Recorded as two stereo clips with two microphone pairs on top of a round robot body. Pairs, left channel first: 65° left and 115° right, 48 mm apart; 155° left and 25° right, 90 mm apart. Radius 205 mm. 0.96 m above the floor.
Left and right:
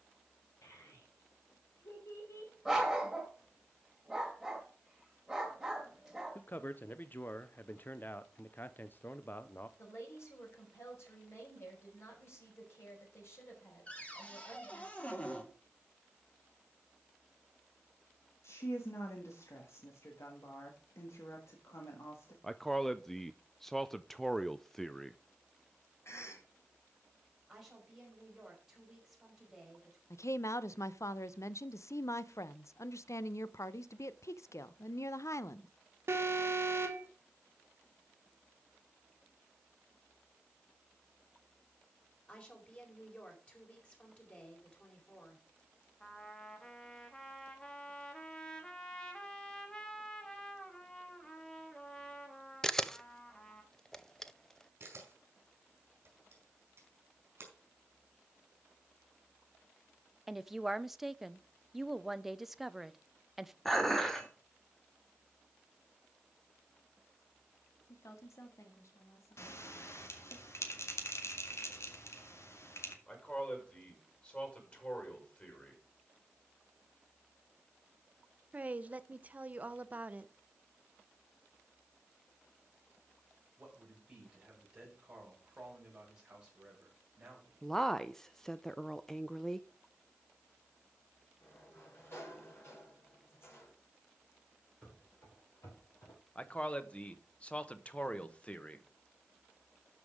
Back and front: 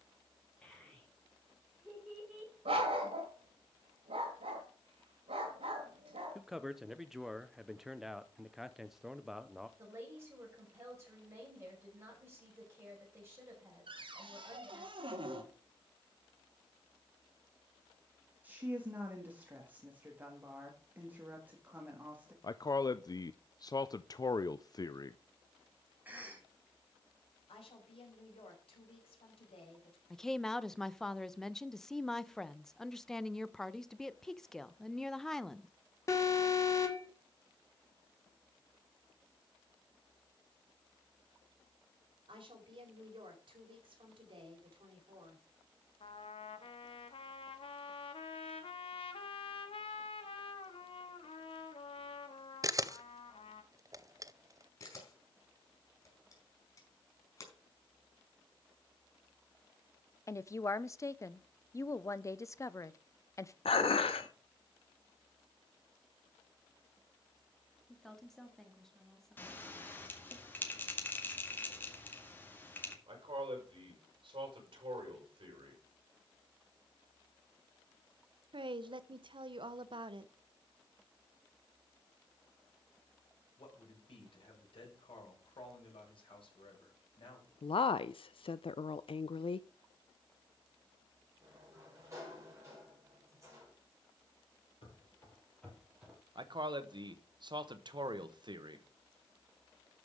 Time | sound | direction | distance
0.6 | a child speaking | 70° left | 3 m
2.6 | a dog barking | 30° right | 1.4 m
6.3 | a man speaking | 60° left | 0.8 m
9.8 | a woman speaking | 35° left | 6 m
13.9 | a cupboard door | straight ahead | 1.7 m
18.4 | a woman speaking | 45° left | 1.7 m
22.4 | a man speaking | 145° left | 0.7 m
26.1 | a cough | 45° left | 3.5 m
27.5 | a woman speaking | 160° left | 5 m
30.1 | a woman speaking | 70° left | 0.6 m
36.1 | an alarm | 150° right | 1.3 m
42.3 | a woman speaking | 5° left | 4.5 m
46.0 | a trumpet | 140° left | 1.3 m
52.6 | a camera shutter | 10° right | 0.9 m
54.8 | a camera shutter | 155° right | 4.5 m
60.3 | a woman speaking | 165° left | 0.8 m
63.6 | dishes clattering | 150° left | 1.1 m
67.9 | a woman speaking | 70° left | 2.0 m
69.4 | a bell | 85° left | 1.9 m
73.1 | a man speaking | 5° left | 5.5 m
78.5 | a woman speaking | 55° right | 0.7 m
83.6 | a man speaking | 175° left | 5 m
87.6 | a woman speaking | 145° left | 0.5 m
91.4 | a sliding door | 30° left | 5 m
94.8 | running footsteps | 135° left | 1.2 m
96.3 | a man speaking | straight ahead | 1.4 m